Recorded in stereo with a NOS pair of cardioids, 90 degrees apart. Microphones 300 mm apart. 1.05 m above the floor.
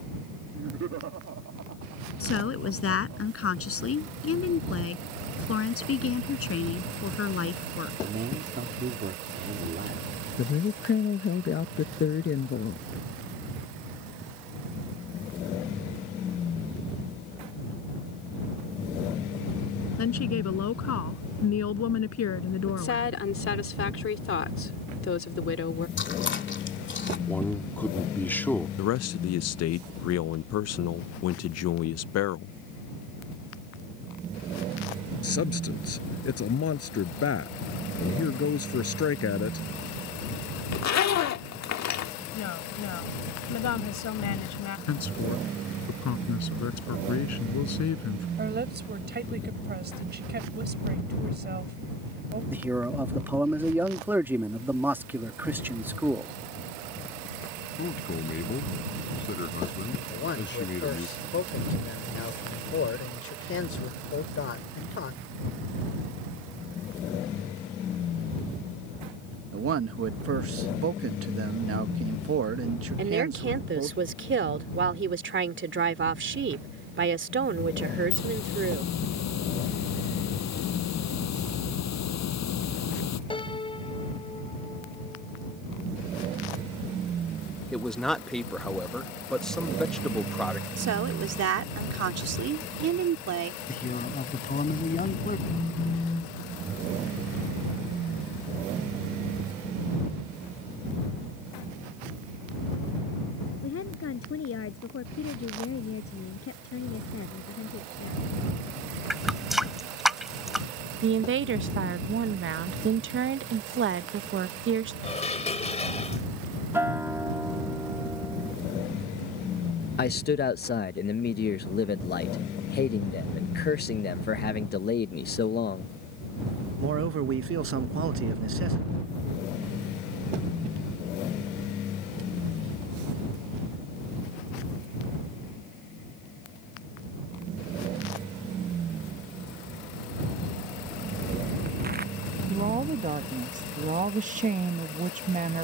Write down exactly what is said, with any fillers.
So it was that, unconsciously and in play, Florence began her training for her life work. The man is not who works in life. The little colonel held out the third envelope. Then she gave a low call, and the old woman appeared in the doorway. Sad, unsatisfactory thoughts, those of the widow were. One couldn't be sure. The rest of the estate, real and personal, went to Julius Beryl. Substance. It's a monster bat. And here goes for a strike at it. No, no. Madame has so managed matters. Henceforth, the promptness of expropriation will save him. Her lips were tightly compressed, and she kept whispering to herself. Oh. The hero of the poem is a young clergyman of the muscular Christian school. Don't go, Mabel, said her husband. The one who had first spoken to them now from the board and shook hands with both Dot and Tot. The one who had first spoken to them now came forward and shook and hands with both. And Nearcanthus was killed while he was trying to drive off sheep by a stone which a herdsman threw. It was not paper, however, but some vegetable product. So it was that, unconsciously and in play. The hero of the poem is a young clergyman. We hadn't gone twenty yards before Peter drew very near to me and kept turning his head like a hunted cat. The invaders fired one round, then turned and fled before a fierce... I stood outside in the meteor's livid light, hating them and cursing them for having delayed me so long. Moreover, we feel some quality of necessity. Through all the darkness, through all the shame of which manner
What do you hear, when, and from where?
0.5 s laughter: 55° right
2.2 s a woman speaking: 50° left
8.0 s a man speaking: 35° right
10.4 s a woman speaking: 40° left
20.0 s a woman speaking: 60° left
22.7 s a woman speaking: 45° left
26.0 s chewing: 40° left
27.3 s a man speaking: 5° left
28.8 s a man speaking: 60° left
35.2 s a man speaking: 50° left
40.7 s a zipper: 60° left
42.3 s a woman speaking: 70° left
44.9 s a man speaking: 65° left
48.4 s a woman speaking: 35° right
52.5 s a man speaking: 5° right
57.8 s a man speaking: 35° left
60.1 s a man speaking: 45° left
69.5 s a man speaking: 50° right
73.0 s a woman speaking: 40° right
78.1 s a hiss: 60° left
83.3 s a piano: 15° left
87.7 s a man speaking: straight ahead
90.8 s a woman speaking: 60° right
93.7 s a man speaking: 30° left
95.5 s a phone buzzing: 15° left
103.6 s a woman speaking: 50° left
109.1 s a running tap: straight ahead
111.0 s a woman speaking: 40° right
115.0 s dishes clattering: 20° left
116.7 s a guitar: 10° right
120.0 s a man speaking: 35° left
126.8 s a man speaking: 45° right
140.9 s footsteps: 30° right
142.5 s a woman speaking: 25° right